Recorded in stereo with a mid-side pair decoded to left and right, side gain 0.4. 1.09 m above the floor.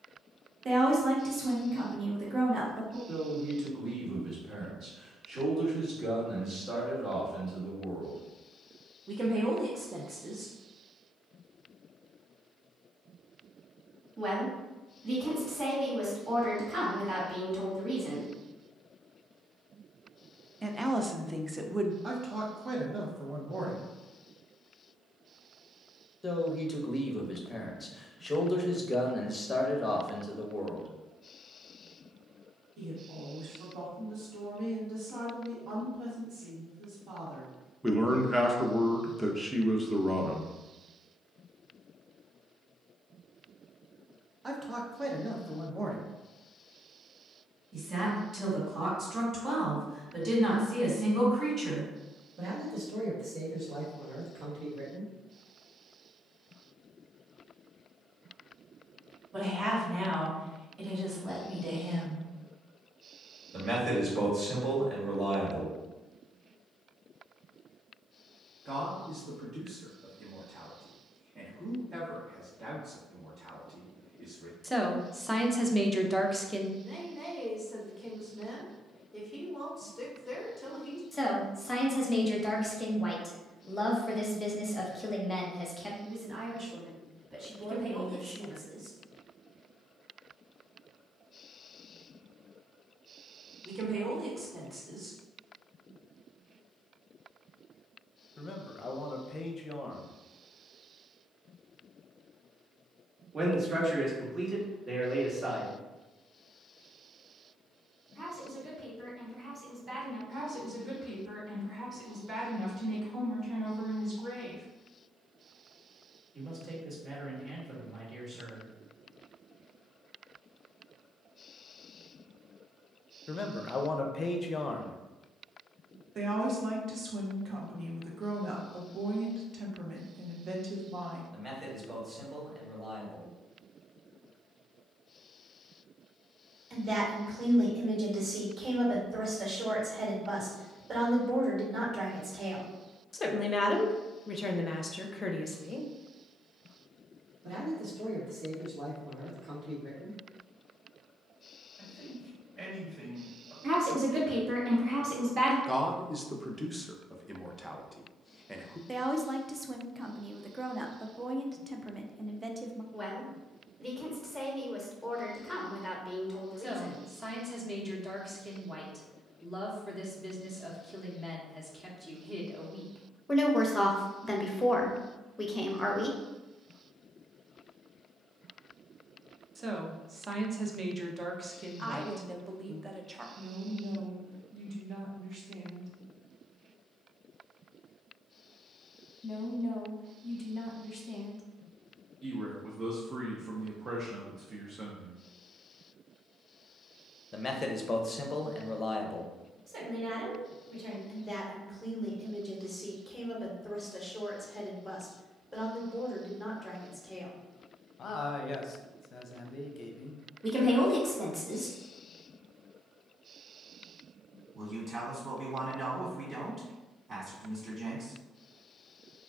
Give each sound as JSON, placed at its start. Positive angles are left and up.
{"t": 0.7, "sound": "a woman speaking", "azimuth_deg": -55, "distance_m": 0.9}
{"t": 3.1, "sound": "a man speaking", "azimuth_deg": -55, "distance_m": 1.7}
{"t": 9.1, "sound": "a woman speaking", "azimuth_deg": -35, "distance_m": 0.6}
{"t": 14.2, "sound": "a woman speaking", "azimuth_deg": -45, "distance_m": 1.9}
{"t": 20.6, "sound": "a woman speaking", "azimuth_deg": -15, "distance_m": 0.5}
{"t": 22.0, "sound": "a man speaking", "azimuth_deg": -45, "distance_m": 0.8}
{"t": 26.2, "sound": "a man speaking", "azimuth_deg": 25, "distance_m": 0.8}
{"t": 32.8, "sound": "a woman speaking", "azimuth_deg": -65, "distance_m": 1.3}
{"t": 37.8, "sound": "a man speaking", "azimuth_deg": -5, "distance_m": 0.7}
{"t": 44.4, "sound": "a man speaking", "azimuth_deg": -30, "distance_m": 0.7}
{"t": 47.7, "sound": "a woman speaking", "azimuth_deg": -50, "distance_m": 1.9}
{"t": 52.4, "sound": "a man speaking", "azimuth_deg": -65, "distance_m": 1.4}
{"t": 59.3, "sound": "a woman speaking", "azimuth_deg": -35, "distance_m": 1.6}
{"t": 63.5, "sound": "a man speaking", "azimuth_deg": -40, "distance_m": 1.6}
{"t": 68.7, "sound": "a man speaking", "azimuth_deg": -40, "distance_m": 1.1}
{"t": 74.6, "sound": "a woman speaking", "azimuth_deg": 0, "distance_m": 0.6}
{"t": 76.8, "sound": "a woman speaking", "azimuth_deg": 5, "distance_m": 1.0}
{"t": 81.1, "sound": "a woman speaking", "azimuth_deg": 20, "distance_m": 0.9}
{"t": 86.0, "sound": "a woman speaking", "azimuth_deg": -45, "distance_m": 2.0}
{"t": 87.6, "sound": "a woman speaking", "azimuth_deg": -55, "distance_m": 1.0}
{"t": 93.7, "sound": "a woman speaking", "azimuth_deg": -30, "distance_m": 1.3}
{"t": 98.4, "sound": "a man speaking", "azimuth_deg": 45, "distance_m": 0.6}
{"t": 103.3, "sound": "a man speaking", "azimuth_deg": -45, "distance_m": 1.4}
{"t": 108.2, "sound": "a woman speaking", "azimuth_deg": -40, "distance_m": 1.8}
{"t": 110.3, "sound": "a woman speaking", "azimuth_deg": -40, "distance_m": 1.8}
{"t": 116.3, "sound": "a man speaking", "azimuth_deg": -45, "distance_m": 1.6}
{"t": 123.3, "sound": "a man speaking", "azimuth_deg": 45, "distance_m": 0.5}
{"t": 126.2, "sound": "a woman speaking", "azimuth_deg": -55, "distance_m": 0.8}
{"t": 131.3, "sound": "a man speaking", "azimuth_deg": -10, "distance_m": 1.3}
{"t": 136.7, "sound": "a woman speaking", "azimuth_deg": -45, "distance_m": 1.6}
{"t": 143.1, "sound": "a woman speaking", "azimuth_deg": 40, "distance_m": 0.6}
{"t": 147.4, "sound": "a man speaking", "azimuth_deg": -60, "distance_m": 1.2}
{"t": 151.8, "sound": "a man speaking", "azimuth_deg": -50, "distance_m": 1.7}
{"t": 153.6, "sound": "a woman speaking", "azimuth_deg": -55, "distance_m": 1.3}
{"t": 155.7, "sound": "a man speaking", "azimuth_deg": 0, "distance_m": 0.6}
{"t": 158.9, "sound": "a woman speaking", "azimuth_deg": -20, "distance_m": 0.5}
{"t": 162.9, "sound": "a woman speaking", "azimuth_deg": 0, "distance_m": 1.2}
{"t": 166.6, "sound": "a woman speaking", "azimuth_deg": -20, "distance_m": 1.1}
{"t": 173.3, "sound": "a woman speaking", "azimuth_deg": 20, "distance_m": 0.8}
{"t": 179.6, "sound": "a woman speaking", "azimuth_deg": -35, "distance_m": 0.7}
{"t": 181.8, "sound": "a woman speaking", "azimuth_deg": -25, "distance_m": 0.6}
{"t": 183.4, "sound": "a woman speaking", "azimuth_deg": -65, "distance_m": 0.9}
{"t": 189.2, "sound": "a woman speaking", "azimuth_deg": 40, "distance_m": 0.8}
{"t": 192.2, "sound": "a man speaking", "azimuth_deg": -40, "distance_m": 0.6}
{"t": 197.3, "sound": "a man speaking", "azimuth_deg": 40, "distance_m": 0.6}
{"t": 199.7, "sound": "a woman speaking", "azimuth_deg": -50, "distance_m": 1.7}
{"t": 201.1, "sound": "a woman speaking", "azimuth_deg": 5, "distance_m": 1.1}
{"t": 208.0, "sound": "a man speaking", "azimuth_deg": 60, "distance_m": 0.6}
{"t": 210.4, "sound": "a woman speaking", "azimuth_deg": -10, "distance_m": 0.8}
{"t": 214.5, "sound": "a man speaking", "azimuth_deg": -45, "distance_m": 2.0}